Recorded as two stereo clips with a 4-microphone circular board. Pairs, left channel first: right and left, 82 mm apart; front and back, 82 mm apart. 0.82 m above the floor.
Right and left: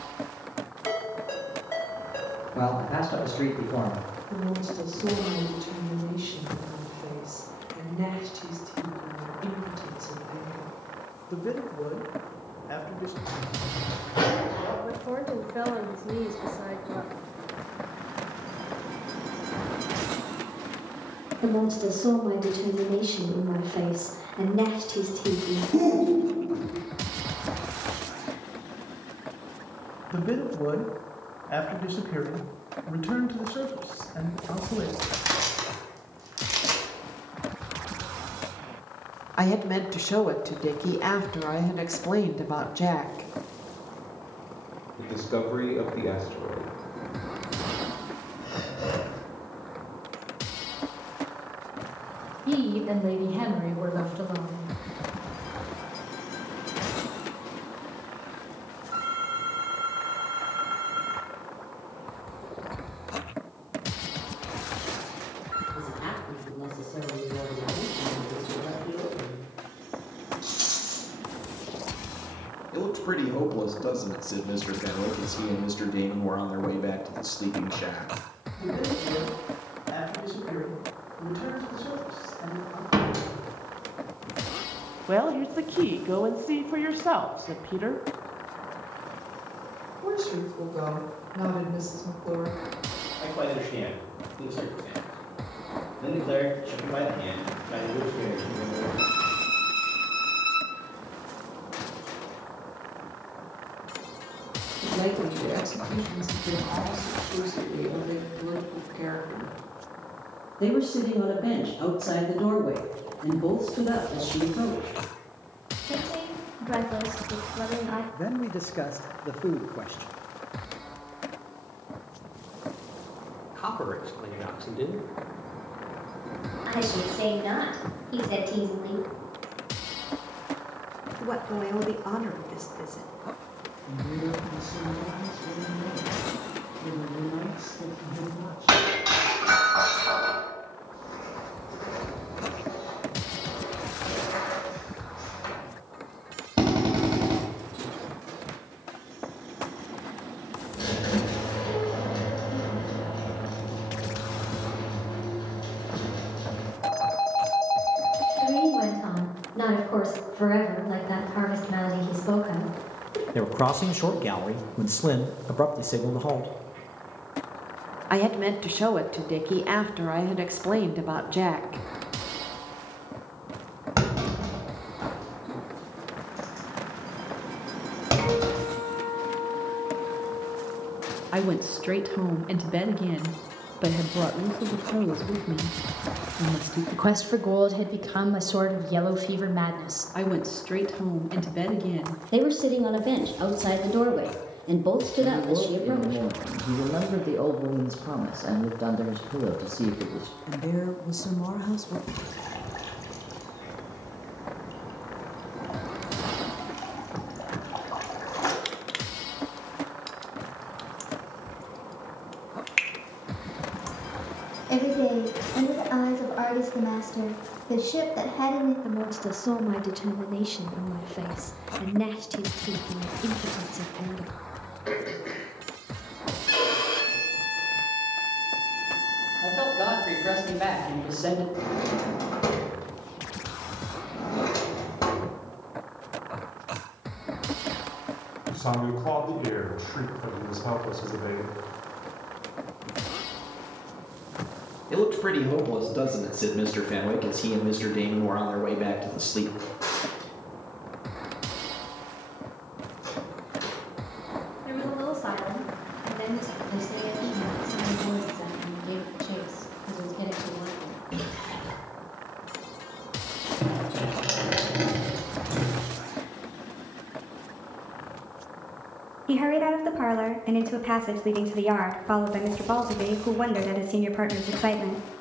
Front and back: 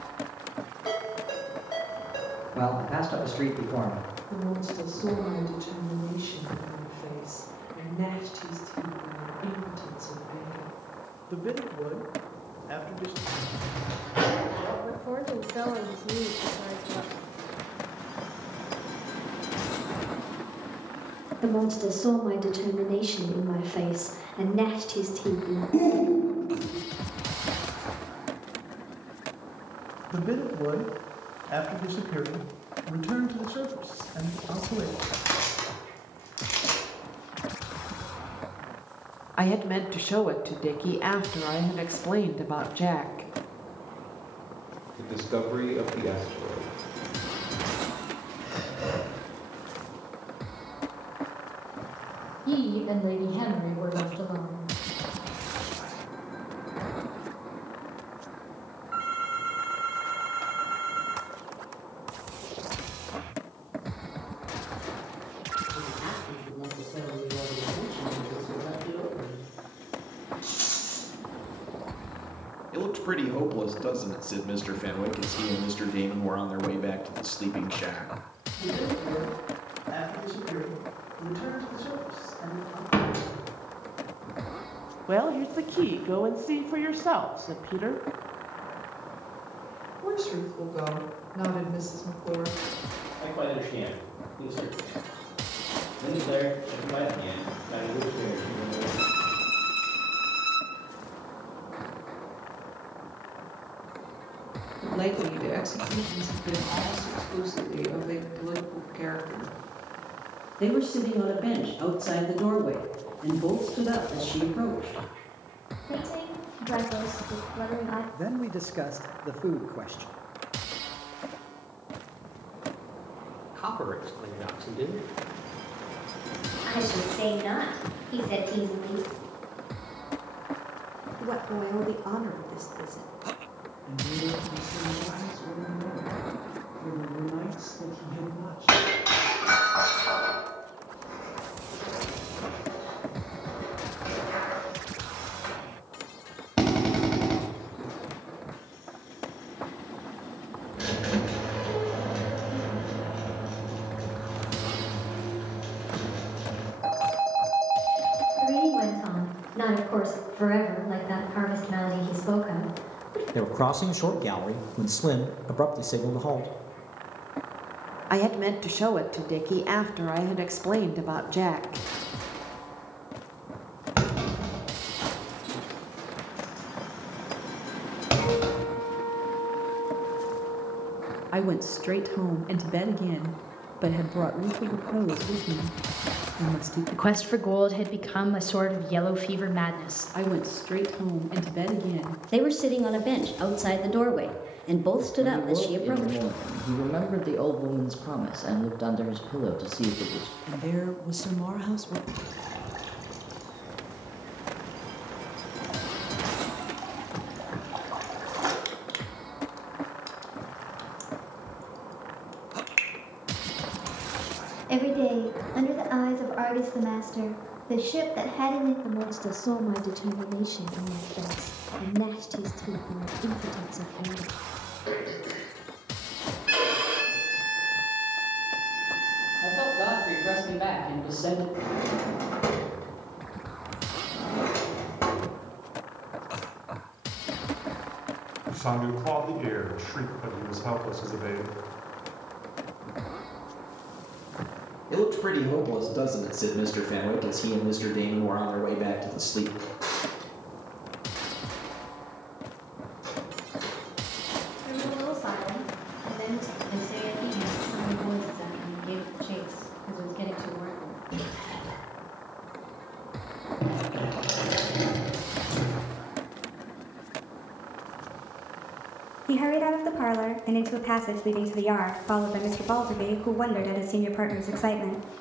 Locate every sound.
0.8 s a ringtone: 30° right, 3 m
2.5 s a man speaking: 80° right, 1.3 m
4.3 s a woman speaking: 55° left, 2 m
11.3 s a man speaking: 125° right, 0.9 m
13.2 s a zipper: 70° right, 3 m
14.8 s a woman speaking: 140° left, 0.9 m
21.4 s a woman speaking: 100° left, 1.5 m
25.7 s a shout: 55° left, 0.8 m
30.1 s a man speaking: 135° right, 1.1 m
35.0 s crushing: 55° left, 1.5 m
39.4 s a woman speaking: 60° right, 0.6 m
45.0 s a man speaking: 110° right, 0.9 m
48.4 s breathing: 95° right, 1.9 m
52.5 s a woman speaking: 30° left, 1.6 m
58.9 s a phone ringing: 105° left, 4 m
65.7 s a woman speaking: 65° right, 2.5 m
70.4 s a rattle: 65° left, 1.4 m
72.7 s a man speaking: 75° right, 0.9 m
78.6 s a man speaking: 55° right, 4 m
82.9 s a door slam: 60° left, 1.2 m
85.1 s a woman speaking: 135° left, 0.6 m
90.0 s a woman speaking: 90° left, 2.5 m
93.2 s a man speaking: 25° right, 2.0 m
99.0 s a violin: 105° right, 1.5 m
104.8 s a woman speaking: 100° left, 1.5 m
110.6 s a woman speaking: 80° right, 1.4 m
115.9 s a woman speaking: 25° left, 1.0 m
118.1 s a man speaking: 135° right, 0.5 m
123.5 s a man speaking: 135° right, 1.0 m
126.7 s a woman speaking: 70° left, 2 m
131.2 s a woman speaking: 170° right, 0.7 m
133.9 s a woman speaking: 55° right, 1.3 m
138.7 s breaking glass: 60° left, 4.5 m
140.9 s writing: 65° right, 4 m
146.6 s a drill: 85° left, 1.6 m
150.8 s a squeak: 95° right, 2.5 m
156.8 s a phone ringing: 130° right, 0.5 m
158.4 s a woman speaking: 70° right, 3 m
163.3 s a man speaking: 35° right, 0.6 m
168.1 s a woman speaking: 140° left, 0.6 m
174.0 s a clunk: 115° left, 1.6 m
178.2 s a guitar: 5° right, 1.9 m
181.3 s a woman speaking: 150° left, 0.5 m
186.9 s a woman speaking: 75° left, 0.6 m
190.2 s a woman speaking: 155° right, 0.6 m
192.3 s a woman speaking: 95° left, 0.9 m
195.2 s a man speaking: 100° left, 0.6 m
200.5 s a woman speaking: 85° right, 0.6 m
202.1 s a splash: 135° right, 0.9 m
208.7 s crushing: 175° right, 0.6 m
214.7 s a woman speaking: 115° right, 1.4 m
218.8 s a woman speaking: 5° left, 0.6 m
224.8 s throat clearing: 10° right, 1.3 m
226.5 s a violin: 110° right, 1.0 m
229.4 s a man speaking: 15° left, 2.5 m
231.5 s a drawer: 60° right, 1.4 m
238.5 s a man speaking: 100° right, 1.7 m
244.9 s a man speaking: 20° right, 1.4 m
249.6 s a drawer: 45° right, 4.5 m
254.7 s a woman speaking: 40° right, 1.9 m
256.6 s a woman speaking: 60° right, 1.1 m
261.1 s a splash: 10° right, 2.5 m
263.6 s dripping: 25° left, 1.8 m
269.3 s a woman speaking: 30° left, 1.0 m